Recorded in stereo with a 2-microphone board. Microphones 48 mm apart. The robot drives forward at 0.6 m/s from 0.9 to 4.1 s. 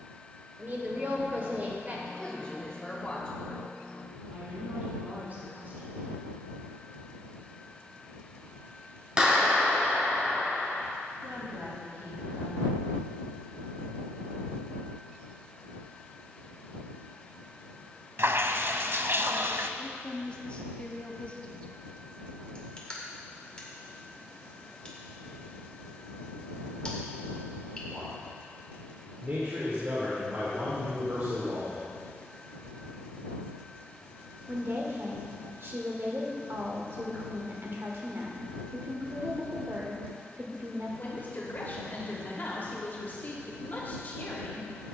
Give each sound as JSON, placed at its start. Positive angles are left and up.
{"t": 0.6, "sound": "a woman speaking", "side_deg": -45, "distance_m": 2.5}
{"t": 2.1, "sound": "a woman speaking", "side_deg": 20, "distance_m": 3.5}
{"t": 4.3, "sound": "a woman speaking", "side_deg": -40, "distance_m": 4.0}
{"t": 9.2, "sound": "a clap", "side_deg": -15, "distance_m": 3.0}
{"t": 11.2, "sound": "a woman speaking", "side_deg": -75, "distance_m": 4.0}
{"t": 18.2, "sound": "dripping", "side_deg": -55, "distance_m": 0.6}
{"t": 19.8, "sound": "a woman speaking", "side_deg": 25, "distance_m": 0.8}
{"t": 22.6, "sound": "crushing", "side_deg": 20, "distance_m": 2.0}
{"t": 27.9, "sound": "a man speaking", "side_deg": -50, "distance_m": 2.0}
{"t": 34.5, "sound": "a woman speaking", "side_deg": -55, "distance_m": 1.8}
{"t": 41.0, "sound": "a woman speaking", "side_deg": 40, "distance_m": 2.5}